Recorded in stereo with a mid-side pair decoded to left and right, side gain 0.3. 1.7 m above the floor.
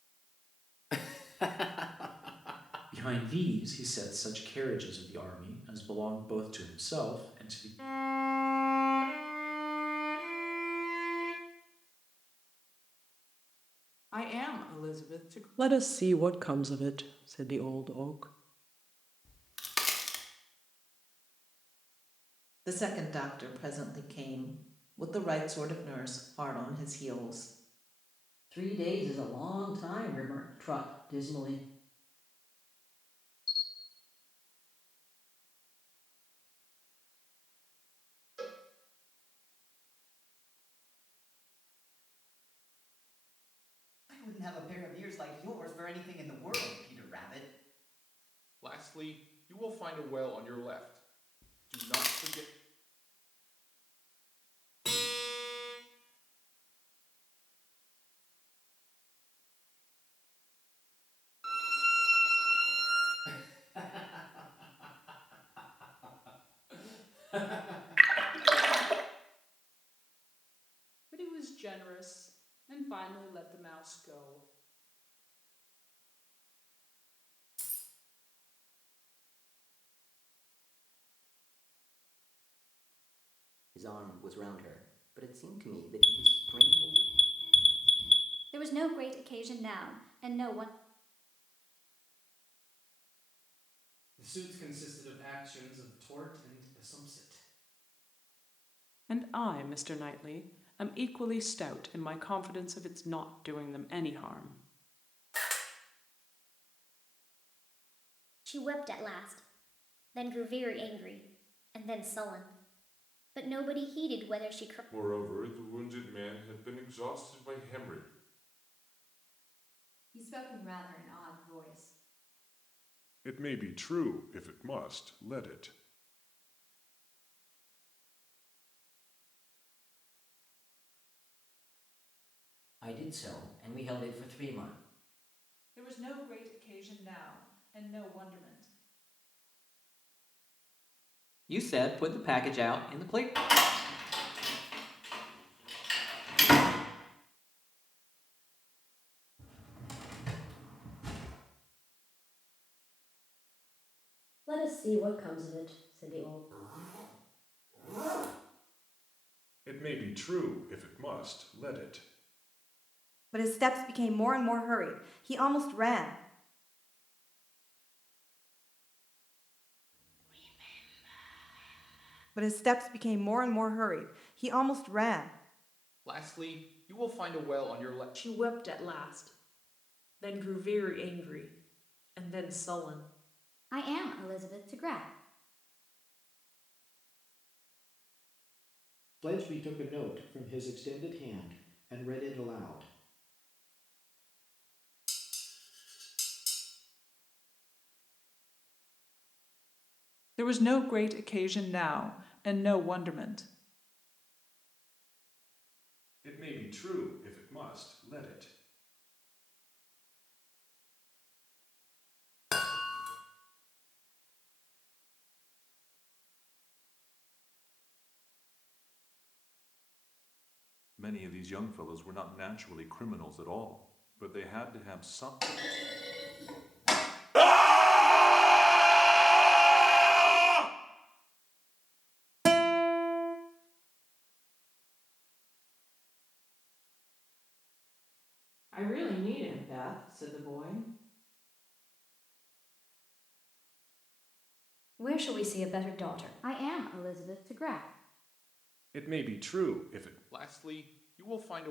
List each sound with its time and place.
0.9 s laughter: 55° left, 0.6 m; by 2.8 s 5° right, 1.4 m
2.9 s a man speaking: 30° right, 1.6 m
7.8 s a violin: 5° right, 1.4 m
14.1 s a woman speaking: 35° left, 1.1 m
15.6 s a woman speaking: 40° right, 0.5 m
19.2 s a crack: 25° left, 1.0 m
22.7 s a woman speaking: 30° right, 1.5 m
28.5 s a woman speaking: 45° left, 1.2 m
33.5 s a camera shutter: 60° left, 1.0 m
38.4 s a cowbell: 50° right, 1.5 m
44.1 s a man speaking: 10° right, 4 m
46.5 s a finger snap: 45° left, 1.5 m
48.6 s a man speaking: 5° left, 1.4 m
51.4 s a crack: 25° left, 0.9 m
54.9 s a guitar: 5° right, 3.5 m
61.4 s a violin: 5° right, 1.1 m
63.2 s laughter: 5° left, 4 m
68.0 s a splash: 35° right, 0.8 m
71.1 s a woman speaking: 5° left, 1.7 m
77.6 s keys jangling: 5° right, 1.9 m
83.8 s a man speaking: 65° right, 1.0 m
86.0 s an alarm: 15° left, 1.1 m
88.5 s a woman speaking: 55° right, 1.0 m
94.2 s a man speaking: 60° right, 1.8 m
99.1 s a woman speaking: 25° left, 0.7 m
105.3 s a camera shutter: 5° left, 1.4 m
108.5 s a woman speaking: 20° right, 1.2 m
114.9 s a man speaking: 25° right, 1.7 m
120.1 s a woman speaking: 10° right, 4 m
123.2 s a man speaking: 35° left, 0.6 m
132.8 s a man speaking: 15° left, 3 m
135.8 s a woman speaking: 15° right, 4 m
141.5 s a man speaking: 25° left, 1.1 m
143.3 s a door slam: 5° left, 3 m
149.4 s a cupboard door: 25° right, 4 m
154.5 s a woman speaking: 25° left, 1.6 m
156.5 s a zipper: 60° right, 1.4 m
159.7 s a man speaking: 5° right, 1.7 m
163.3 s a woman speaking: 5° right, 0.9 m
169.9 s whispering: 35° right, 1.2 m
172.4 s a woman speaking: 10° right, 0.6 m
176.1 s a man speaking: 10° right, 1.3 m
178.2 s a woman speaking: 40° left, 1.1 m
183.7 s a woman speaking: 5° right, 0.9 m
189.2 s a man speaking: 15° left, 1.3 m
195.1 s dishes clattering: 40° left, 2.5 m
200.4 s a woman speaking: 30° left, 0.6 m
206.2 s a man speaking: straight ahead, 4 m
212.5 s a chime: 60° left, 1.1 m
221.0 s a man speaking: 20° left, 0.8 m
225.4 s a clunk: 35° left, 2.5 m
227.3 s a scream: 15° right, 0.6 m
232.4 s a guitar: 45° right, 0.8 m
238.7 s a woman speaking: 20° left, 1.6 m
245.0 s a woman speaking: 35° left, 1.4 m
246.4 s a woman speaking: 15° left, 0.6 m
248.9 s a man speaking: 55° right, 0.6 m
250.3 s a man speaking: 50° left, 0.7 m